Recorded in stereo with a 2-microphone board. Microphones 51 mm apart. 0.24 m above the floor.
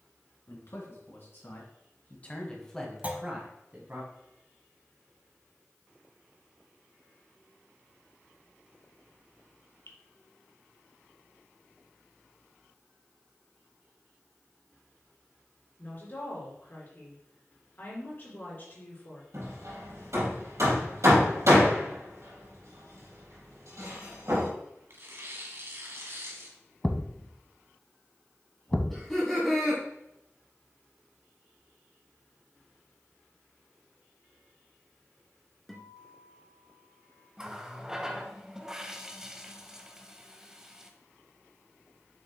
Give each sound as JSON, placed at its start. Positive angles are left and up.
{"t": 0.5, "sound": "a man speaking", "side_deg": 60, "distance_m": 3.5}
{"t": 3.0, "sound": "a clunk", "side_deg": -30, "distance_m": 0.8}
{"t": 9.9, "sound": "dripping", "side_deg": 60, "distance_m": 1.1}
{"t": 15.8, "sound": "a woman speaking", "side_deg": 40, "distance_m": 3.5}
{"t": 19.3, "sound": "hammering", "side_deg": -70, "distance_m": 4.0}
{"t": 24.9, "sound": "tearing paper", "side_deg": -50, "distance_m": 1.4}
{"t": 26.8, "sound": "a thud", "side_deg": 15, "distance_m": 0.8}
{"t": 28.9, "sound": "laughter", "side_deg": 5, "distance_m": 1.9}
{"t": 35.7, "sound": "a guitar", "side_deg": 5, "distance_m": 1.6}
{"t": 37.4, "sound": "a running tap", "side_deg": -10, "distance_m": 0.8}